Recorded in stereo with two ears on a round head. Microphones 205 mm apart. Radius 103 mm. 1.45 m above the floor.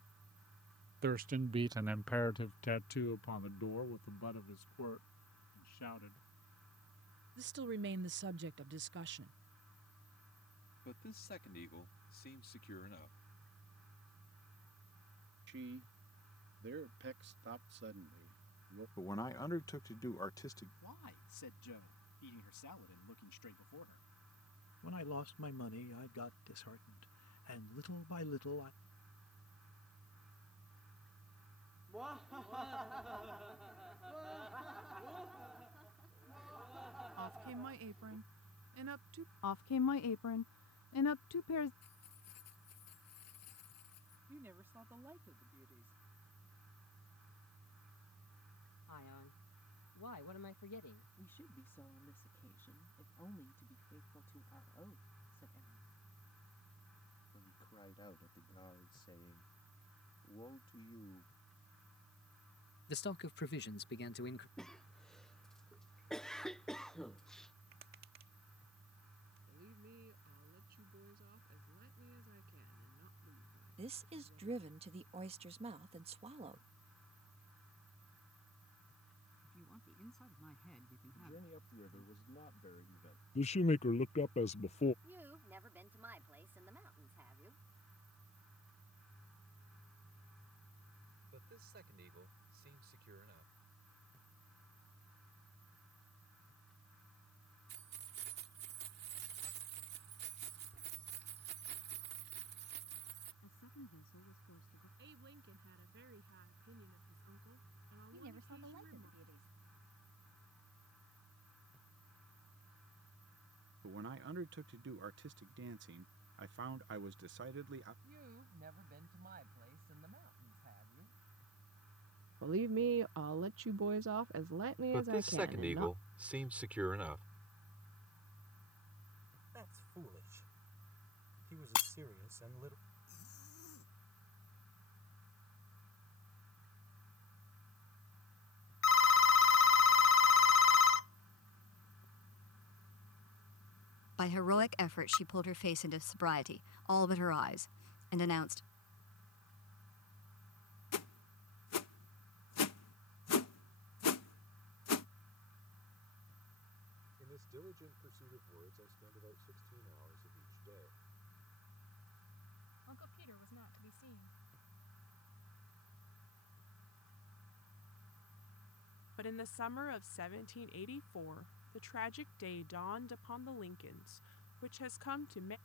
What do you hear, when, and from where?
1.0 s a man speaking: 45° right (ahead or behind); by 6.2 s 80° left
7.4 s a woman speaking: 50° right (ahead or behind)
10.8 s a man speaking: 40° left (ahead or behind)
15.5 s a man speaking: 50° right (ahead or behind)
19.0 s a man speaking: 15° left (ahead or behind)
20.8 s a man speaking: 85° left
24.8 s a man speaking: 65° left (ahead or behind)
31.9 s laughter: centre (ahead or behind)
37.2 s a woman speaking: 60° right (ahead or behind)
39.4 s a woman speaking: 75° left (ahead or behind)
41.8 s keys jangling: 75° left (ahead or behind)
44.3 s a woman speaking: 10° right (ahead or behind)
48.9 s a man speaking: 80° left
51.2 s a woman speaking: 10° left (ahead or behind)
57.3 s a man speaking: 20° left (ahead or behind)
62.9 s a man speaking: 45° left (ahead or behind)
64.6 s a cough: centre (ahead or behind)
67.7 s tapping: 45° right (ahead or behind)
69.5 s a woman speaking: 40° right (ahead or behind)
73.8 s a woman speaking: 25° right (ahead or behind)
79.4 s a man speaking: centre (ahead or behind)
81.1 s a man speaking: 30° left (ahead or behind)
83.3 s a man speaking: 30° left (ahead or behind)
85.0 s a woman speaking: 10° right (ahead or behind)
91.3 s a man speaking: 45° right (ahead or behind)
97.7 s keys jangling: 45° right (ahead or behind)
103.4 s a woman speaking: 60° left (ahead or behind)
105.0 s a woman speaking: 45° right (ahead or behind)
108.1 s a woman speaking: 85° right
113.8 s a man speaking: 50° right (ahead or behind)
118.0 s a woman speaking: 40° right (ahead or behind)
122.4 s a woman speaking: 60° right (ahead or behind)
124.9 s a man speaking: 5° right (ahead or behind)
129.5 s a man speaking: 10° right (ahead or behind)
131.8 s breaking glass: 65° left (ahead or behind)
133.1 s a zipper: 70° left (ahead or behind)
138.8 s a phone ringing: 55° left (ahead or behind)
144.2 s a woman speaking: 70° left (ahead or behind)
150.9 s a whoosh: 75° left (ahead or behind)
157.2 s a man speaking: 15° right (ahead or behind)
162.9 s a woman speaking: 75° left (ahead or behind)
169.2 s a woman speaking: 60° left (ahead or behind)